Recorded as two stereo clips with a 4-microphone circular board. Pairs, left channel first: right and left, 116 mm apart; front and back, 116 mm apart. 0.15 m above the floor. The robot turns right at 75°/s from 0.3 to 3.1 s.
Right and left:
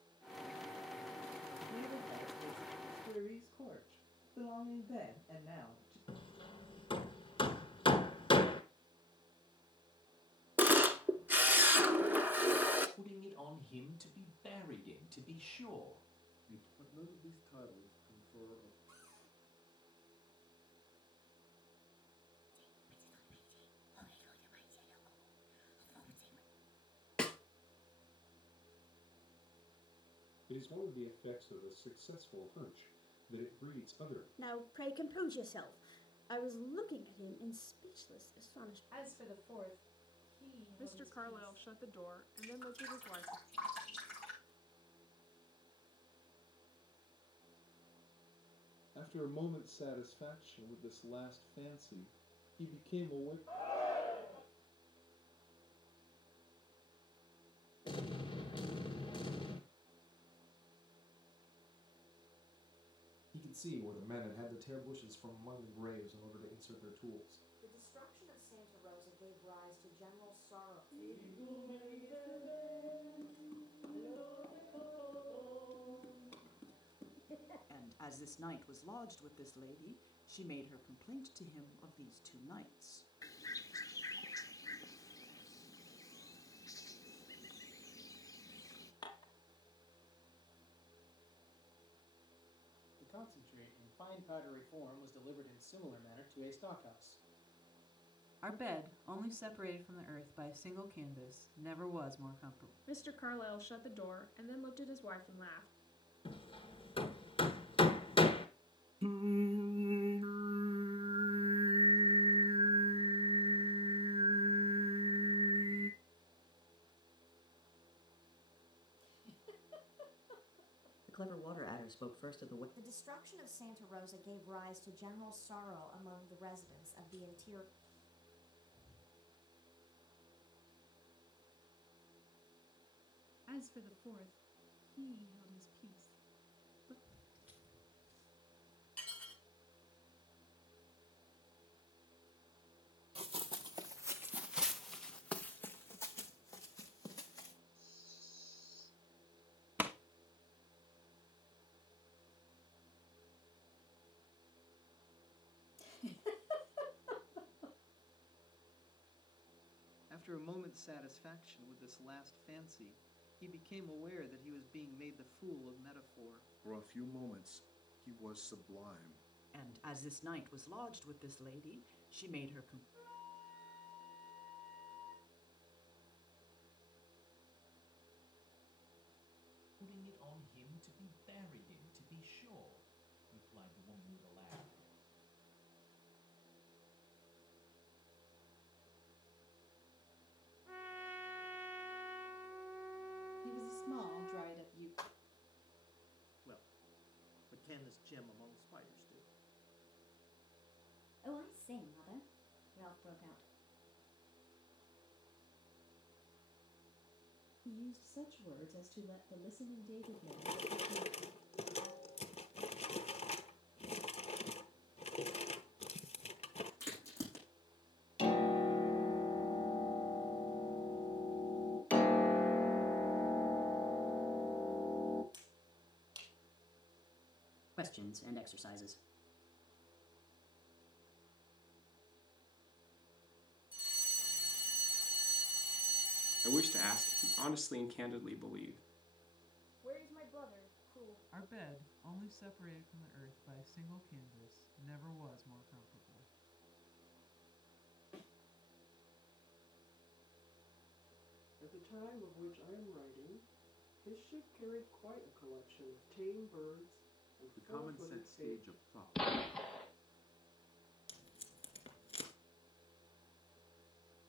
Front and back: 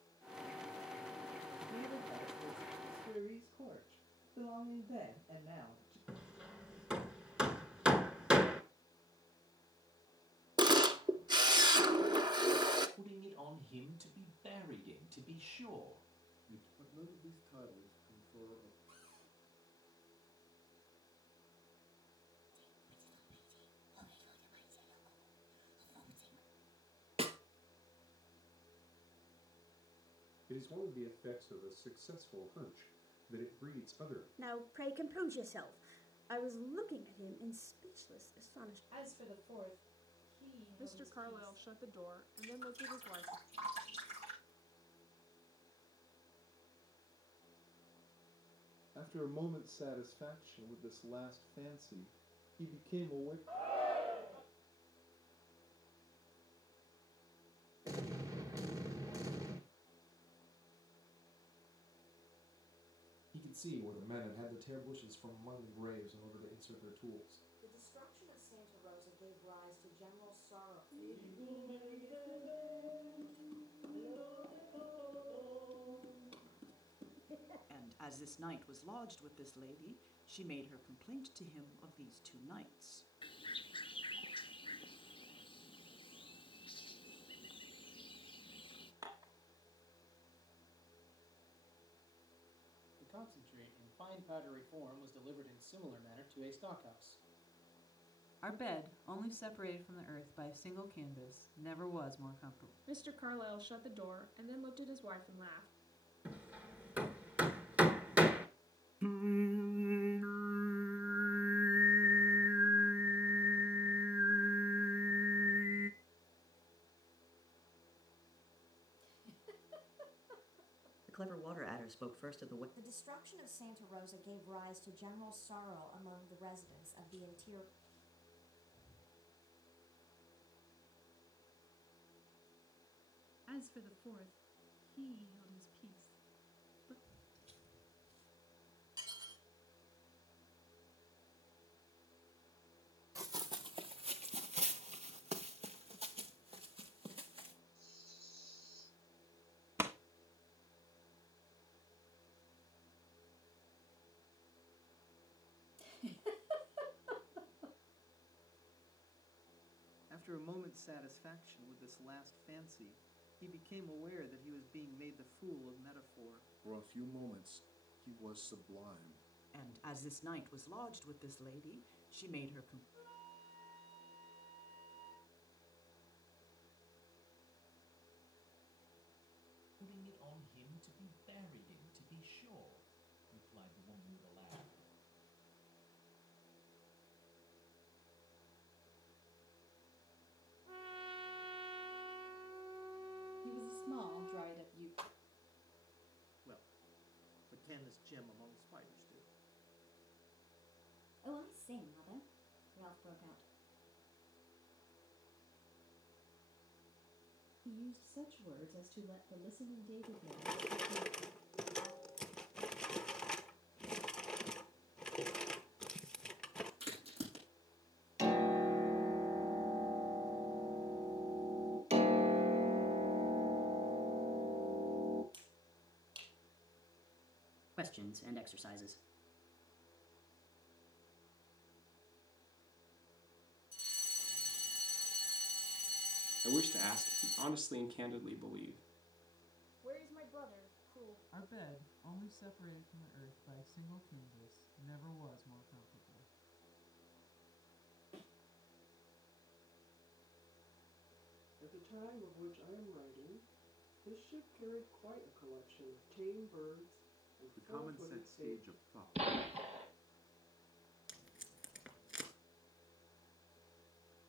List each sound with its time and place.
1.7 s a woman speaking: 80° left, 5.5 m; by 6.0 s 175° right, 5.5 m
6.1 s hammering: 100° right, 1.3 m
10.6 s a camera shutter: 155° left, 1.1 m
13.0 s a man speaking: 175° right, 5.5 m
16.8 s a man speaking: 145° right, 2.5 m
18.9 s a cupboard door: 155° left, 8 m
22.6 s whispering: 160° right, 1.9 m
27.2 s a snare drum: 170° right, 1.4 m
30.5 s a man speaking: 115° right, 5.5 m
34.4 s a woman speaking: 125° right, 1.7 m
38.9 s a woman speaking: 165° left, 8.5 m
40.8 s a woman speaking: 150° right, 1.4 m
42.4 s dripping: 175° right, 9.5 m
49.0 s a man speaking: 115° right, 5 m
53.5 s a shout: 150° right, 6.5 m
57.9 s an explosion: 125° right, 1.9 m
63.3 s a man speaking: 145° left, 3.5 m
67.6 s a woman speaking: 165° left, 3.5 m
70.9 s laughter: 155° right, 4 m
77.7 s a woman speaking: 85° right, 1.1 m
83.2 s a bird: 35° right, 0.5 m
89.0 s dishes clattering: 130° right, 1.6 m
93.0 s a man speaking: 150° right, 4 m
98.4 s a woman speaking: 55° left, 1.2 m
102.9 s a woman speaking: 145° right, 2 m
106.2 s hammering: 105° right, 1.3 m
109.0 s singing: 110° left, 1.3 m
119.0 s a giggle: 130° right, 4.5 m
121.1 s a man speaking: 95° right, 1.4 m
122.8 s a woman speaking: 145° left, 3 m
126.6 s footsteps: 155° left, 3 m; by 129.1 s 160° left, 6.5 m
133.5 s a woman speaking: 110° left, 1.8 m
137.1 s footsteps: straight behind, 1.8 m; by 138.9 s 150° left, 4 m
139.0 s dishes clattering: 160° right, 1.2 m
143.2 s running footsteps: 120° left, 0.9 m; by 147.6 s 145° right, 2 m
147.8 s a rattle: 160° left, 7.5 m
149.8 s a pop: 140° left, 0.9 m
155.8 s a giggle: 150° right, 7 m
160.1 s a man speaking: 160° left, 1.1 m
166.6 s a man speaking: 170° left, 1.7 m
169.5 s a woman speaking: 30° left, 1.1 m
172.9 s a flute: 170° left, 4.5 m
179.8 s a man speaking: 150° left, 3 m
184.5 s a microwave: 160° left, 6.5 m
190.7 s a trumpet: 160° left, 1.1 m
193.4 s a woman speaking: 145° right, 3 m
195.0 s footsteps: 150° right, 1.9 m
196.4 s a man speaking: 140° right, 1.8 m
201.2 s a woman speaking: 170° right, 4.5 m
207.7 s a woman speaking: 150° right, 3 m
210.0 s a drawer: 80° right, 0.8 m
216.8 s a crack: 155° right, 7.5 m
218.2 s a piano: 120° right, 4.5 m
221.9 s a piano: 165° right, 2.0 m
225.3 s a finger snap: 140° left, 4.5 m
227.8 s a man speaking: 120° right, 1.2 m
233.7 s a fire alarm: 160° left, 7.5 m
236.4 s a man speaking: straight behind, 2.5 m
239.8 s a woman speaking: 160° right, 7.5 m
241.3 s a woman speaking: 5° left, 1.3 m
248.1 s a thud: 170° left, 7.5 m
251.6 s a woman speaking: straight behind, 8 m
257.6 s a man speaking: 135° right, 1.4 m
259.1 s a gunshot: 175° right, 2.5 m
261.1 s tape being pulled: 100° right, 2 m